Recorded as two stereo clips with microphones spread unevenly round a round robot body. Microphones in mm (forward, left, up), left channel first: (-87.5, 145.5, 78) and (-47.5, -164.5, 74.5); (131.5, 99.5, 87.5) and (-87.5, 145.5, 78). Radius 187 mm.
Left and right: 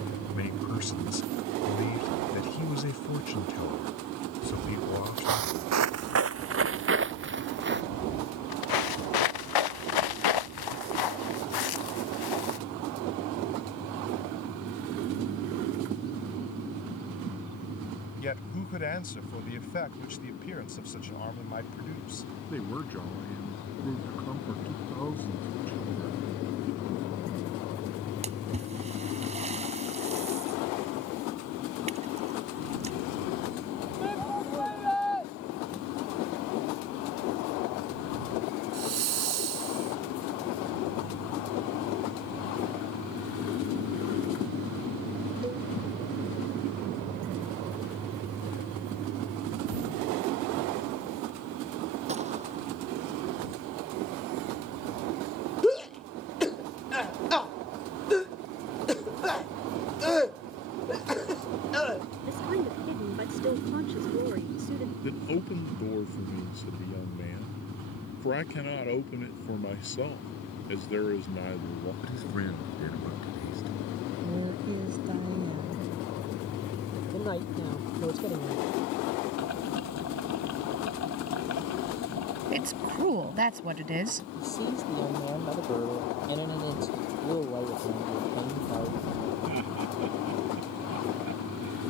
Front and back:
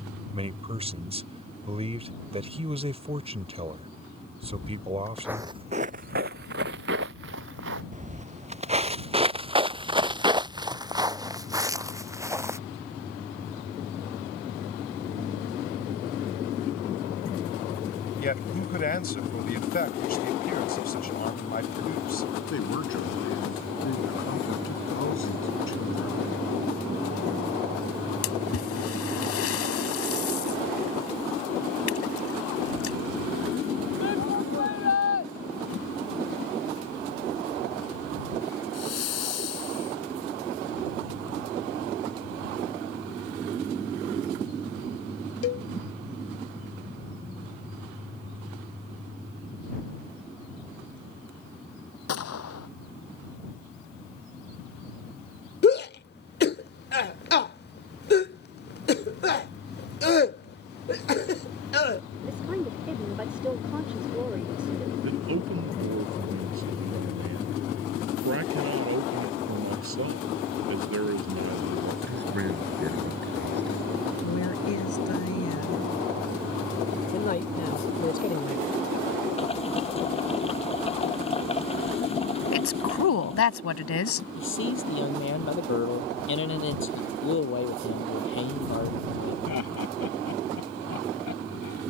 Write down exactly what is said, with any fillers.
Many persons believed that he was a fortune teller, so people often Yet who could answer for the effect which the appearance of such an army might produce? They were generally in the comfort of thousands of children. For I cannot open it for myself, as there is neither what is real yet what taste. Where is Diane? Good night now. No, it's getting late. It's cruel, that's what it is. He seized the young man by the girdle, and in an instant blew away with him to a pain heart.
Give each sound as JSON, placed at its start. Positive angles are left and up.
{"t": 0.3, "sound": "a man speaking", "azimuth_deg": 110}
{"t": 4.4, "sound": "footsteps", "azimuth_deg": -40}
{"t": 7.9, "sound": "footsteps", "azimuth_deg": 110}
{"t": 18.2, "sound": "a man speaking", "azimuth_deg": 35}
{"t": 22.5, "sound": "a man speaking", "azimuth_deg": 10}
{"t": 28.2, "sound": "a splash", "azimuth_deg": -10}
{"t": 34.0, "sound": "a shout", "azimuth_deg": 10}
{"t": 38.7, "sound": "a hiss", "azimuth_deg": -45}
{"t": 45.4, "sound": "a cowbell", "azimuth_deg": -10}
{"t": 52.1, "sound": "a gunshot", "azimuth_deg": -10}
{"t": 55.6, "sound": "a shout", "azimuth_deg": 10}
{"t": 62.2, "sound": "a woman speaking", "azimuth_deg": -110}
{"t": 65.0, "sound": "a man speaking", "azimuth_deg": 150}
{"t": 72.0, "sound": "a man speaking", "azimuth_deg": 130}
{"t": 74.2, "sound": "a woman speaking", "azimuth_deg": -5}
{"t": 77.1, "sound": "a man speaking", "azimuth_deg": 25}
{"t": 79.4, "sound": "boiling", "azimuth_deg": 50}
{"t": 82.5, "sound": "a woman speaking", "azimuth_deg": -15}
{"t": 84.3, "sound": "a man speaking", "azimuth_deg": 15}
{"t": 89.5, "sound": "laughter", "azimuth_deg": -30}